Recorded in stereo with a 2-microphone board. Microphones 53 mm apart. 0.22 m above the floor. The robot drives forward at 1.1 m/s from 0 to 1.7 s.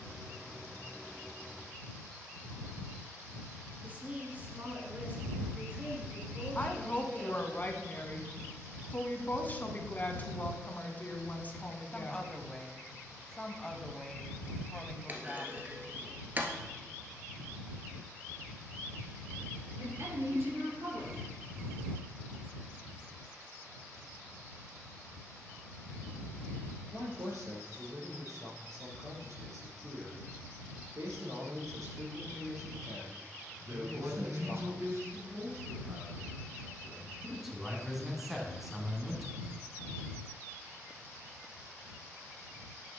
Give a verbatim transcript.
I hope you are right, Mary. For we both shall be glad to welcome our dear ones home Some again. other way, some other way, calling for gratitude. An enemy to the Republic. Our forces already disrupt some provinces of Korea. Face the knowledge as frequently as we can, though What little is names of possible. these people you have, Chancellor? July President seven, Summer Note.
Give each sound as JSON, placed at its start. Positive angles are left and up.
{"t": 3.8, "sound": "a woman speaking", "side_deg": -25, "distance_m": 2.5}
{"t": 6.5, "sound": "a woman speaking", "side_deg": 30, "distance_m": 1.5}
{"t": 11.9, "sound": "a woman speaking", "side_deg": 10, "distance_m": 1.2}
{"t": 15.1, "sound": "a clunk", "side_deg": -35, "distance_m": 1.5}
{"t": 19.8, "sound": "a woman speaking", "side_deg": -55, "distance_m": 4.0}
{"t": 26.8, "sound": "a man speaking", "side_deg": -65, "distance_m": 4.0}
{"t": 33.6, "sound": "a man speaking", "side_deg": -50, "distance_m": 2.5}
{"t": 37.2, "sound": "a man speaking", "side_deg": -5, "distance_m": 2.0}